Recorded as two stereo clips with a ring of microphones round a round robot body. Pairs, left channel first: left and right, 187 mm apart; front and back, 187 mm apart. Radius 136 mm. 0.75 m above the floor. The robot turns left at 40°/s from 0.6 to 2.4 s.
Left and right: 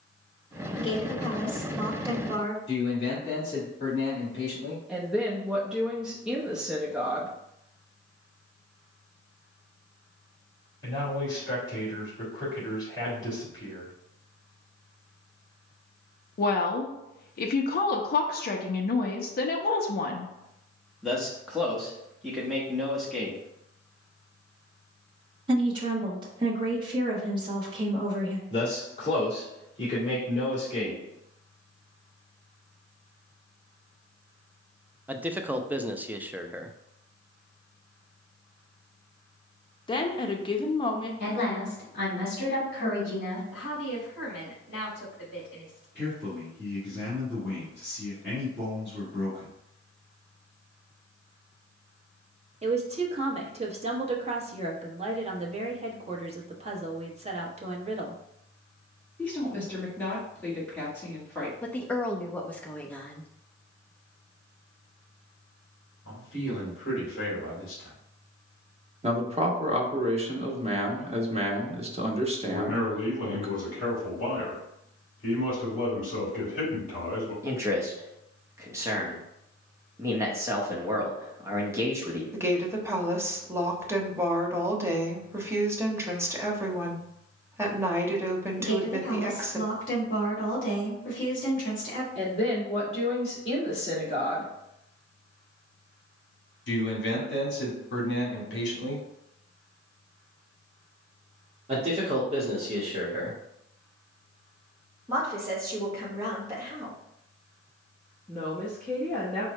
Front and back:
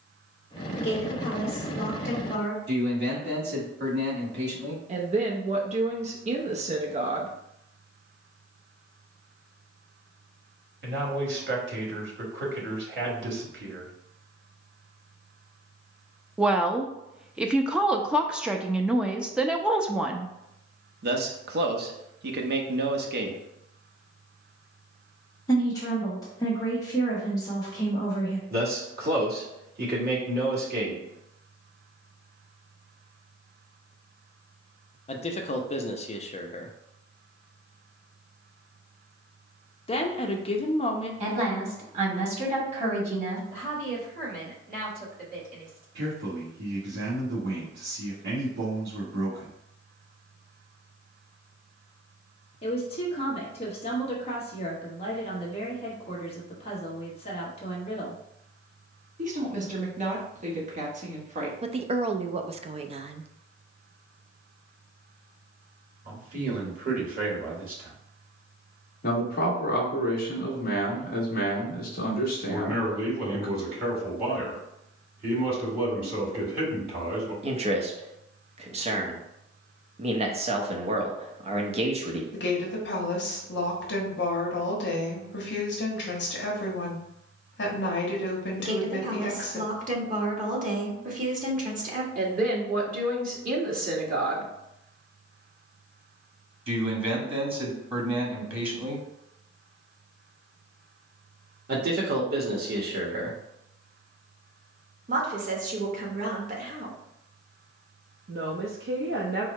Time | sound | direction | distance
0.8 | a woman speaking | 40° left | 1.4 m
2.7 | a man speaking | 160° left | 1.4 m
4.9 | a woman speaking | 175° right | 0.7 m
10.8 | a man speaking | 165° left | 1.9 m
16.4 | a woman speaking | 95° left | 0.5 m
21.0 | a man speaking | straight behind | 0.9 m
25.5 | a woman speaking | 55° right | 1.1 m
28.5 | a man speaking | 155° left | 1.8 m
35.1 | a man speaking | 15° right | 0.6 m
39.9 | a woman speaking | 40° left | 0.7 m
41.2 | a woman speaking | 125° left | 2 m
43.5 | a woman speaking | 140° left | 2.5 m
46.0 | a man speaking | straight behind | 1.7 m
52.6 | a woman speaking | 50° right | 1.1 m
59.2 | a woman speaking | 165° left | 1.3 m
61.6 | a woman speaking | 165° left | 0.5 m
66.0 | a man speaking | 140° left | 2.5 m
69.0 | a man speaking | 40° right | 1.3 m
72.5 | a man speaking | 155° left | 2.5 m
77.4 | a man speaking | 155° right | 0.8 m
82.3 | a woman speaking | 15° right | 1.3 m
88.6 | a woman speaking | 140° left | 1.8 m
92.2 | a woman speaking | 145° left | 2.0 m
96.7 | a man speaking | 120° left | 1.8 m
101.7 | a man speaking | 145° right | 0.9 m
105.1 | a woman speaking | 160° right | 1.1 m
108.3 | a woman speaking | 170° left | 0.8 m